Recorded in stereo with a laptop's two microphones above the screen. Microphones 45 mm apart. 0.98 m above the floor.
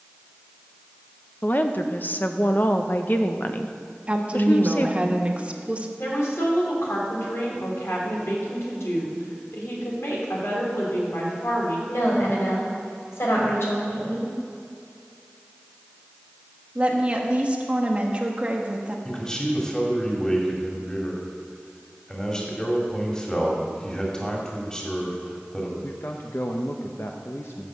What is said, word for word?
Philanthropists have won all by giving money. But Captain who Nemo saved had an explosive. There was so little carpentry or cabinet making to do that he could make a better living by farming. "No, Annabelle," said Aunt Rachel immediately. "Let me at least ornament your grave with them." You could see the feathery wake in mid air, and as the aeroplane fell he had time to observe that a "We've got to go and look at that policeman."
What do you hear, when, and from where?
1.4 s a woman speaking: 45° left (ahead or behind), 0.8 m
4.1 s a woman speaking: 30° right (ahead or behind), 1.5 m
6.0 s a woman speaking: 80° left, 3.5 m
11.9 s a woman speaking: 75° left (ahead or behind), 4.5 m
16.8 s a woman speaking: 25° right (ahead or behind), 1.2 m
19.1 s a man speaking: 15° left (ahead or behind), 2.5 m
25.8 s a man speaking: 60° left (ahead or behind), 0.7 m